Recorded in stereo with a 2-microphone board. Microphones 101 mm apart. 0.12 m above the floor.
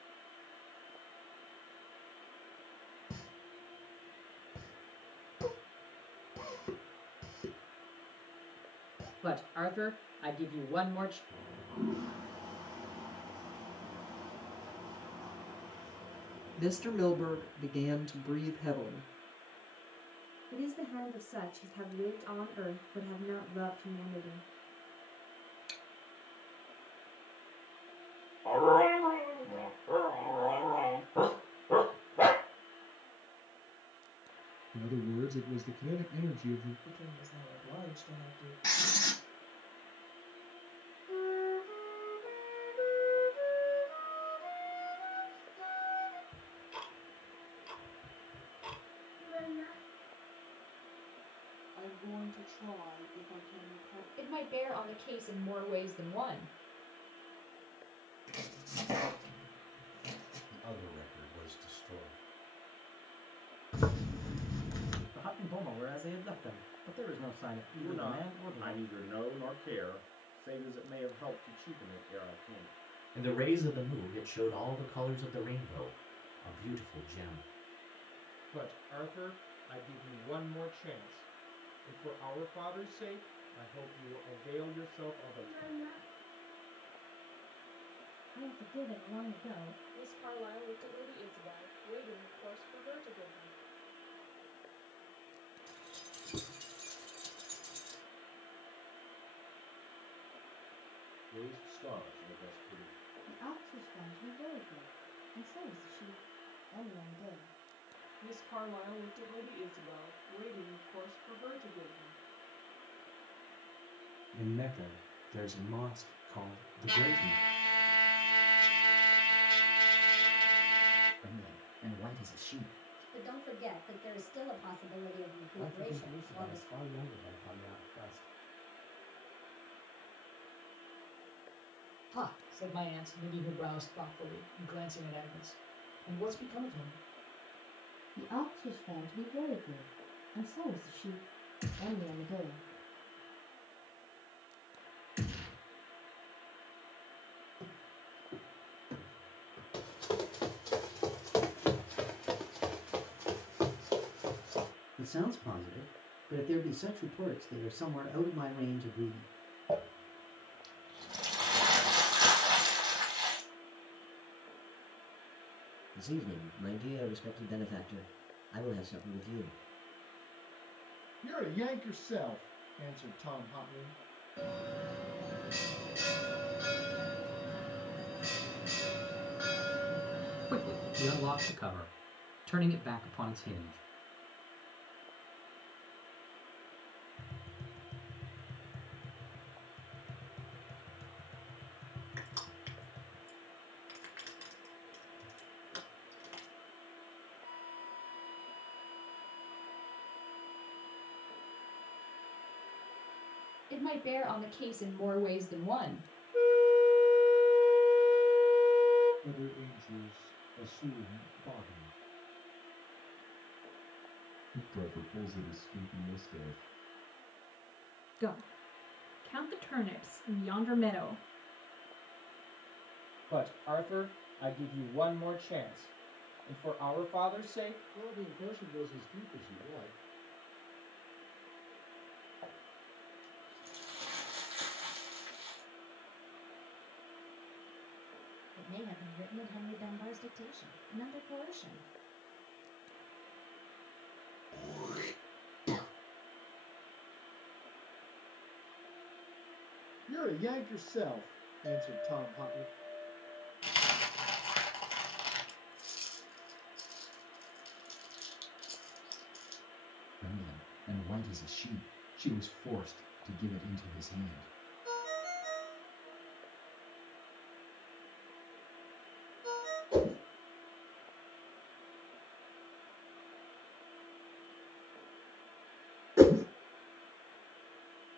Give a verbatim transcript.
But, Arthur, I give you one more ch- Mister Milburgh began to breathe heavily. It is the hand of such as have lived on earth but have not loved humanity. In other words, it was the kinetic energy of the... The king was now obliged to have to... I'm going to try if I can recover... It might bear on the case in more ways than one. The other record was destroyed. The hut and boma were as they had left them, but there is no sign of either the man or the woman. I neither know nor care, save as it may have helped to cheapen it ere I came. In the rays of the moon it showed all the colors of the rainbow, a beautiful gem. But, Arthur, I give you one more chance, and for our father's sake, I hope you will avail yourself of it. I have forgiven long ago. Miss Carlyle looked at Lady Isabel, waiting, of course, for her to give them. Raised stars over Esquilly. The Alps were strangely variable, and so was the sheep, and the armadillo. Miss Carlyle looked at Lady Isabel, waiting, of course, for her to give them. In Mecca, there's a mosque called the Great Mosque. Friendly and white as a sheep. But don't forget that there is still a possibility of recuperation. I think Isabel is far younger than upon the outer crust. Ha, said my aunt, knitting her brows thoughtfully and glancing at Agnes. And what's become of him? The ox was found to be very good, and so was the sheep and the armadillo. It sounds positive, but if there be such reports, they are somewhere out of my range of reading. This evening, my dear respected benefactor, I will have supper with you. You're a Yank yourself, answered Tom hotly. Quickly, he unlocked the cover, turning it back upon its hinge. It might bear on the case in more ways than one. Other angels assume body. Trevor pulls at his skimpy mustache. Go. Count the turnips in yonder meadow. But, Arthur, I give you one more chance. And for our father's sake... Well, the impression was as deep as you'd like. It may have been written at Henry Dunbar's dictation and under coercion. You're a Yank yourself, answered Tom hotly. Trembling and white as a sheep, she was forced to give it into his hand.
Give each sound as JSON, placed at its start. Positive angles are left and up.
{"t": 3.1, "sound": "a pop", "side_deg": 35, "distance_m": 1.2}
{"t": 9.2, "sound": "a woman speaking", "side_deg": -5, "distance_m": 1.5}
{"t": 11.3, "sound": "a toilet flushing", "side_deg": -40, "distance_m": 3.0}
{"t": 16.6, "sound": "a woman speaking", "side_deg": 0, "distance_m": 1.1}
{"t": 20.5, "sound": "a woman speaking", "side_deg": -20, "distance_m": 1.6}
{"t": 25.7, "sound": "chewing", "side_deg": -5, "distance_m": 1.1}
{"t": 28.4, "sound": "a dog barking", "side_deg": 20, "distance_m": 1.2}
{"t": 34.7, "sound": "a man speaking", "side_deg": -35, "distance_m": 1.5}
{"t": 36.9, "sound": "a woman speaking", "side_deg": 35, "distance_m": 2.0}
{"t": 38.6, "sound": "writing", "side_deg": 35, "distance_m": 1.4}
{"t": 41.1, "sound": "a flute", "side_deg": 55, "distance_m": 1.3}
{"t": 46.3, "sound": "ticking", "side_deg": -10, "distance_m": 0.9}
{"t": 49.2, "sound": "a child speaking", "side_deg": 0, "distance_m": 1.0}
{"t": 51.7, "sound": "a woman speaking", "side_deg": -40, "distance_m": 2.5}
{"t": 54.2, "sound": "a woman speaking", "side_deg": -60, "distance_m": 2.5}
{"t": 58.3, "sound": "chopping", "side_deg": -35, "distance_m": 2.5}
{"t": 60.5, "sound": "a man speaking", "side_deg": -45, "distance_m": 2.5}
{"t": 63.7, "sound": "a zipper", "side_deg": 40, "distance_m": 0.7}
{"t": 65.2, "sound": "a man speaking", "side_deg": -20, "distance_m": 1.1}
{"t": 67.8, "sound": "a man speaking", "side_deg": -25, "distance_m": 1.1}
{"t": 73.2, "sound": "a man speaking", "side_deg": 30, "distance_m": 1.9}
{"t": 78.5, "sound": "a woman speaking", "side_deg": -5, "distance_m": 1.6}
{"t": 85.4, "sound": "a child speaking", "side_deg": -25, "distance_m": 0.7}
{"t": 88.3, "sound": "a woman speaking", "side_deg": 25, "distance_m": 1.3}
{"t": 90.0, "sound": "a woman speaking", "side_deg": -50, "distance_m": 2.5}
{"t": 95.7, "sound": "keys jangling", "side_deg": -60, "distance_m": 2.0}
{"t": 101.3, "sound": "a man speaking", "side_deg": -45, "distance_m": 1.7}
{"t": 103.3, "sound": "a woman speaking", "side_deg": 30, "distance_m": 1.8}
{"t": 108.2, "sound": "a woman speaking", "side_deg": -45, "distance_m": 2.0}
{"t": 114.3, "sound": "a man speaking", "side_deg": -40, "distance_m": 1.7}
{"t": 116.9, "sound": "a trumpet", "side_deg": -60, "distance_m": 1.3}
{"t": 121.2, "sound": "a man speaking", "side_deg": -25, "distance_m": 1.4}
{"t": 123.1, "sound": "a woman speaking", "side_deg": 45, "distance_m": 2.0}
{"t": 125.6, "sound": "a man speaking", "side_deg": 30, "distance_m": 2.5}
{"t": 132.1, "sound": "a man speaking", "side_deg": 40, "distance_m": 1.9}
{"t": 138.2, "sound": "a woman speaking", "side_deg": 25, "distance_m": 2.0}
{"t": 141.6, "sound": "a gunshot", "side_deg": -25, "distance_m": 1.5}
{"t": 147.6, "sound": "footsteps", "side_deg": -55, "distance_m": 2.5}
{"t": 149.7, "sound": "running footsteps", "side_deg": 60, "distance_m": 1.8}
{"t": 155.0, "sound": "a man speaking", "side_deg": -20, "distance_m": 1.6}
{"t": 159.7, "sound": "crumpling", "side_deg": -50, "distance_m": 2.5}
{"t": 165.9, "sound": "a man speaking", "side_deg": 0, "distance_m": 1.6}
{"t": 171.2, "sound": "a man speaking", "side_deg": 15, "distance_m": 2.0}
{"t": 174.4, "sound": "a bell", "side_deg": -25, "distance_m": 1.6}
{"t": 180.5, "sound": "a man speaking", "side_deg": -10, "distance_m": 1.1}
{"t": 187.2, "sound": "tapping", "side_deg": 30, "distance_m": 1.1}
{"t": 192.2, "sound": "crushing", "side_deg": -25, "distance_m": 1.7}
{"t": 197.4, "sound": "a flute", "side_deg": -20, "distance_m": 0.7}
{"t": 203.7, "sound": "a woman speaking", "side_deg": 40, "distance_m": 2.0}
{"t": 206.3, "sound": "a flute", "side_deg": -10, "distance_m": 0.7}
{"t": 209.2, "sound": "a man speaking", "side_deg": 45, "distance_m": 2.0}
{"t": 214.5, "sound": "a man speaking", "side_deg": 45, "distance_m": 2.0}
{"t": 218.2, "sound": "a woman speaking", "side_deg": 20, "distance_m": 1.2}
{"t": 223.3, "sound": "a woman speaking", "side_deg": -55, "distance_m": 2.5}
{"t": 227.9, "sound": "a man speaking", "side_deg": -55, "distance_m": 2.5}
{"t": 232.4, "sound": "crumpling", "side_deg": -80, "distance_m": 1.2}
{"t": 238.6, "sound": "a woman speaking", "side_deg": -30, "distance_m": 2.0}
{"t": 244.5, "sound": "throat clearing", "side_deg": 60, "distance_m": 1.3}
{"t": 250.1, "sound": "a man speaking", "side_deg": 40, "distance_m": 1.4}
{"t": 251.6, "sound": "a bell", "side_deg": -30, "distance_m": 1.9}
{"t": 253.6, "sound": "a dropped coin", "side_deg": 70, "distance_m": 0.7}
{"t": 260.2, "sound": "a man speaking", "side_deg": 40, "distance_m": 2.0}
{"t": 264.9, "sound": "a ringtone", "side_deg": -55, "distance_m": 1.8}
{"t": 269.9, "sound": "a whoosh", "side_deg": -50, "distance_m": 2.5}
{"t": 276.2, "sound": "a whoosh", "side_deg": -30, "distance_m": 0.5}